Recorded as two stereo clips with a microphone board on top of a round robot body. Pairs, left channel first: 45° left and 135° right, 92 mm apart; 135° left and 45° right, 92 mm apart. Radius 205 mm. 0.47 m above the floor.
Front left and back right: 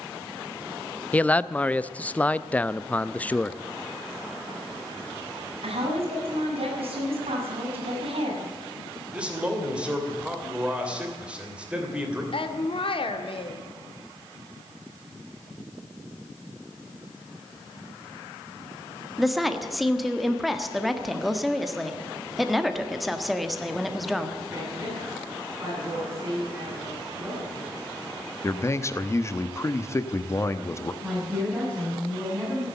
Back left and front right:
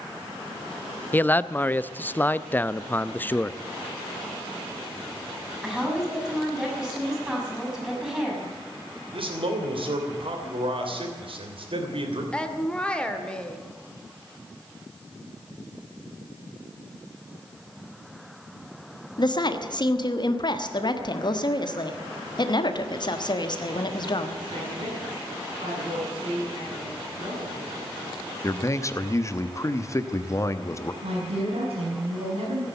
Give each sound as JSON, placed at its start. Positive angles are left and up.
{"t": 1.1, "sound": "a man speaking", "azimuth_deg": 100, "distance_m": 0.7}
{"t": 5.6, "sound": "a woman speaking", "azimuth_deg": -125, "distance_m": 6.5}
{"t": 9.1, "sound": "a man speaking", "azimuth_deg": -55, "distance_m": 3.0}
{"t": 12.3, "sound": "a woman speaking", "azimuth_deg": 55, "distance_m": 2.0}
{"t": 19.2, "sound": "a woman speaking", "azimuth_deg": 135, "distance_m": 1.7}
{"t": 24.5, "sound": "a woman speaking", "azimuth_deg": -75, "distance_m": 7.5}
{"t": 28.4, "sound": "a man speaking", "azimuth_deg": 95, "distance_m": 1.2}
{"t": 31.0, "sound": "a woman speaking", "azimuth_deg": -55, "distance_m": 5.0}